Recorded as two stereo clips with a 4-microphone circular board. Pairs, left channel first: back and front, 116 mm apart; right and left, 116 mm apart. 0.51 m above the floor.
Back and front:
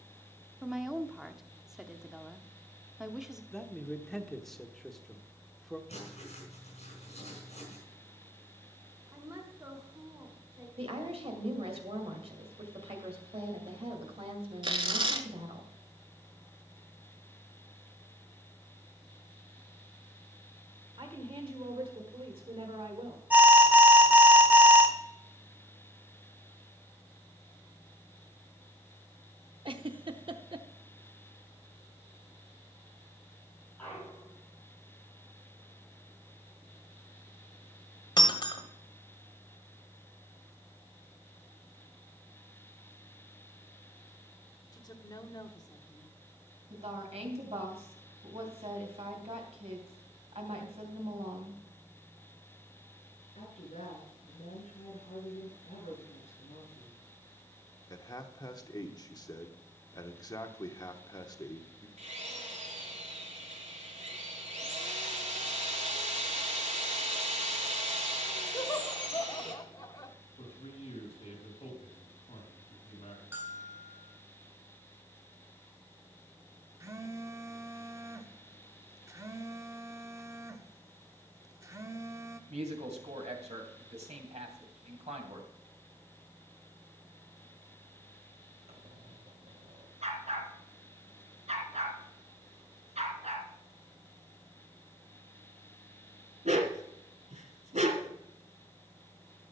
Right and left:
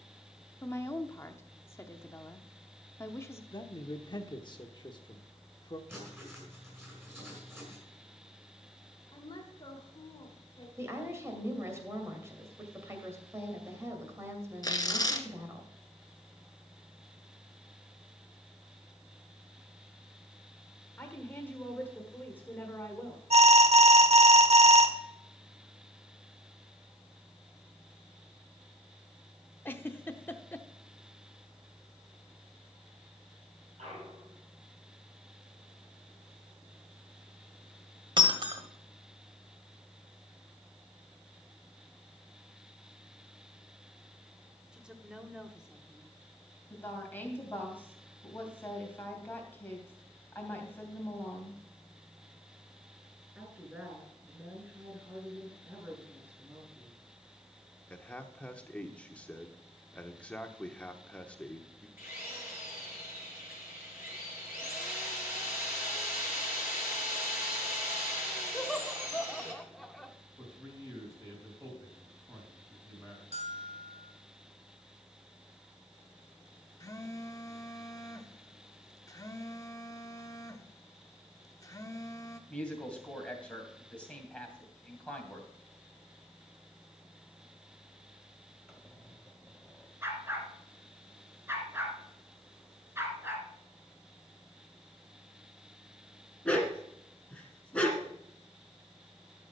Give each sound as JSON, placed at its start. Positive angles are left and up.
{"t": 0.6, "sound": "a woman speaking", "azimuth_deg": -80, "distance_m": 0.7}
{"t": 3.5, "sound": "a man speaking", "azimuth_deg": -95, "distance_m": 1.0}
{"t": 5.9, "sound": "writing", "azimuth_deg": 160, "distance_m": 5.5}
{"t": 9.1, "sound": "a woman speaking", "azimuth_deg": -60, "distance_m": 1.8}
{"t": 10.8, "sound": "a woman speaking", "azimuth_deg": 25, "distance_m": 2.5}
{"t": 14.6, "sound": "tearing paper", "azimuth_deg": -40, "distance_m": 1.1}
{"t": 21.0, "sound": "a woman speaking", "azimuth_deg": -20, "distance_m": 1.6}
{"t": 23.3, "sound": "an alarm", "azimuth_deg": 75, "distance_m": 1.0}
{"t": 29.6, "sound": "a giggle", "azimuth_deg": -25, "distance_m": 0.7}
{"t": 33.8, "sound": "a clunk", "azimuth_deg": 105, "distance_m": 6.5}
{"t": 38.2, "sound": "breaking glass", "azimuth_deg": 135, "distance_m": 1.6}
{"t": 44.7, "sound": "a woman speaking", "azimuth_deg": 165, "distance_m": 1.2}
{"t": 46.7, "sound": "a woman speaking", "azimuth_deg": -15, "distance_m": 3.0}
{"t": 53.4, "sound": "a woman speaking", "azimuth_deg": 165, "distance_m": 6.5}
{"t": 57.9, "sound": "a man speaking", "azimuth_deg": -165, "distance_m": 0.9}
{"t": 62.0, "sound": "a drill", "azimuth_deg": 20, "distance_m": 4.0}
{"t": 68.5, "sound": "laughter", "azimuth_deg": -175, "distance_m": 0.9}
{"t": 70.4, "sound": "a man speaking", "azimuth_deg": 150, "distance_m": 3.0}
{"t": 73.3, "sound": "a bell", "azimuth_deg": 75, "distance_m": 2.5}
{"t": 76.8, "sound": "a phone buzzing", "azimuth_deg": -50, "distance_m": 0.7}
{"t": 82.5, "sound": "a woman speaking", "azimuth_deg": -10, "distance_m": 2.5}
{"t": 88.7, "sound": "a squeak", "azimuth_deg": 5, "distance_m": 1.8}
{"t": 90.0, "sound": "a dog barking", "azimuth_deg": 20, "distance_m": 1.7}
{"t": 96.5, "sound": "a dog barking", "azimuth_deg": -10, "distance_m": 1.9}